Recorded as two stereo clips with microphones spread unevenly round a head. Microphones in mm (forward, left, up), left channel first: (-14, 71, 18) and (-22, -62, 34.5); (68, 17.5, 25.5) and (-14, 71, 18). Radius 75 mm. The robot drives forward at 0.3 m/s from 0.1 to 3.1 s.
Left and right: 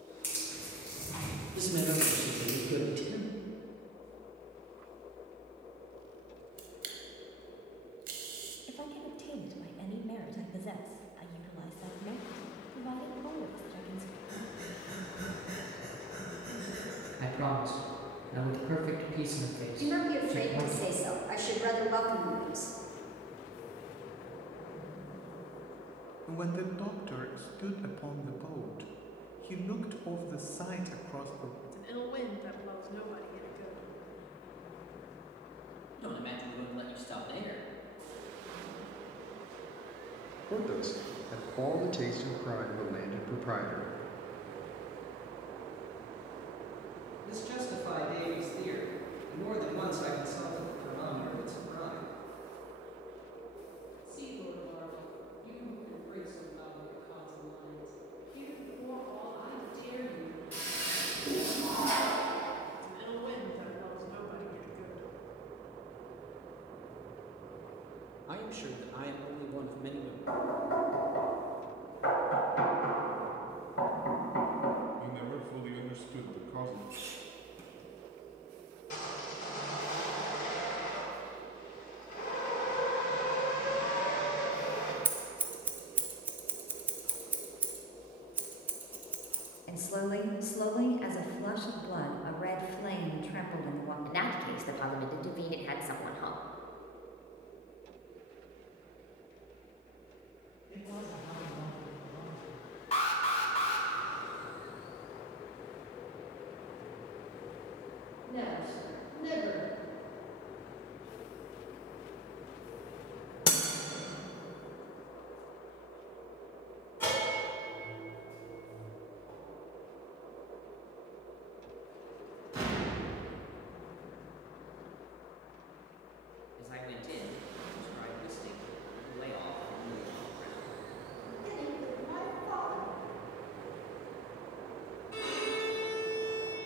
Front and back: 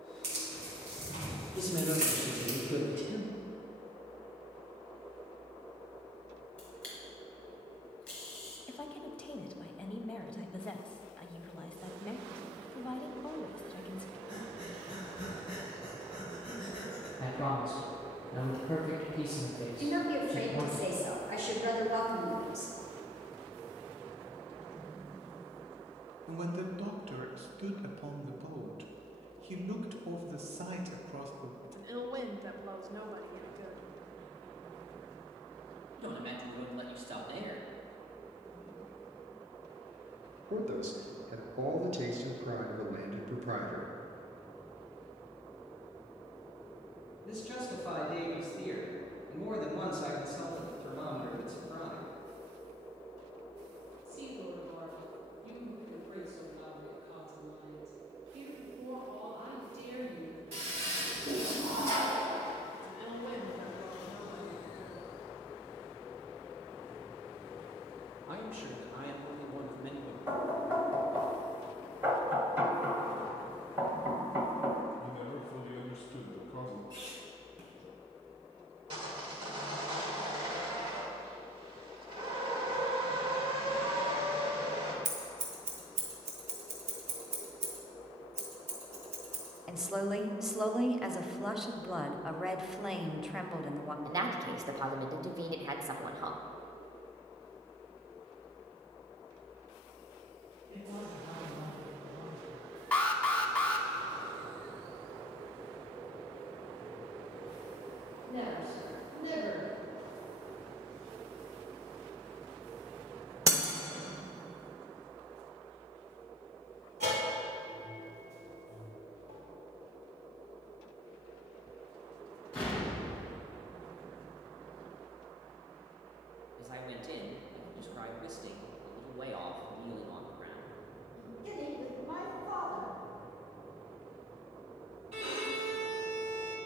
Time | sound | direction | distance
0.2 | tearing paper | 165° left | 1.6 m
1.6 | a man speaking | 115° right | 1.0 m
6.6 | a camera shutter | 115° right | 0.8 m
8.7 | a woman speaking | 40° left | 0.6 m
14.3 | breathing | 140° right | 2 m
17.2 | a man speaking | 105° right | 1.3 m
19.8 | a woman speaking | 165° right | 1.2 m
26.3 | a man speaking | 160° left | 0.7 m
31.6 | a woman speaking | 90° left | 0.7 m
36.0 | a man speaking | 130° left | 1.2 m
40.5 | a man speaking | 170° left | 0.8 m
47.2 | a man speaking | 125° right | 1.8 m
54.0 | a woman speaking | 145° left | 1.3 m
60.5 | a toilet flushing | 170° left | 2.5 m
62.7 | a woman speaking | 135° right | 1.4 m
68.3 | a man speaking | 140° right | 0.6 m
70.3 | knocking | 75° left | 1.0 m
75.0 | a man speaking | 105° right | 0.8 m
76.9 | a squeak | 150° right | 0.6 m
78.9 | sawing | 120° left | 1.4 m
85.0 | scissors | 170° right | 0.6 m
89.7 | a woman speaking | 60° left | 0.7 m
94.0 | a woman speaking | 95° left | 0.7 m
100.7 | a man speaking | 150° left | 1.8 m
102.9 | an alarm | 45° left | 0.8 m
108.3 | a woman speaking | 135° left | 1.7 m
113.5 | breaking glass | 120° left | 0.8 m
117.0 | a bell | 165° left | 1.6 m
122.5 | an explosion | 75° right | 0.8 m
126.6 | a man speaking | 95° left | 0.6 m
131.2 | a woman speaking | 155° right | 1.6 m
135.1 | a violin | 160° left | 1.1 m